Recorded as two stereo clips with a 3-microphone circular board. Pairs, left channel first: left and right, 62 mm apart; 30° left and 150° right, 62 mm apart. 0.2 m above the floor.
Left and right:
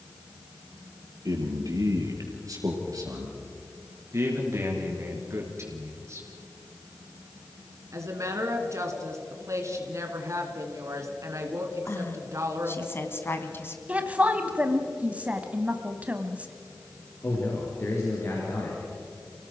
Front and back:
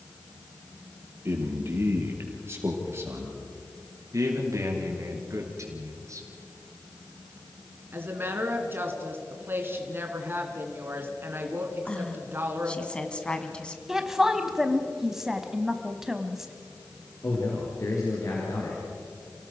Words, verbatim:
Indeed, spoke the sun. Even Dandy made good teens. As a matter of justice, the place should never have been yours, and I won't accept a dollar of... She said, striving to... Can't find them, he said in muffled tones. Oh no, there is no doubt about it.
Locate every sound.
1.2 s a man speaking: 105° right, 5 m
4.1 s a man speaking: 125° right, 4 m
7.9 s a woman speaking: 105° right, 2.5 m
11.9 s a woman speaking: 95° left, 1.8 m
13.9 s a woman speaking: 80° right, 1.0 m
17.2 s a man speaking: 50° left, 4 m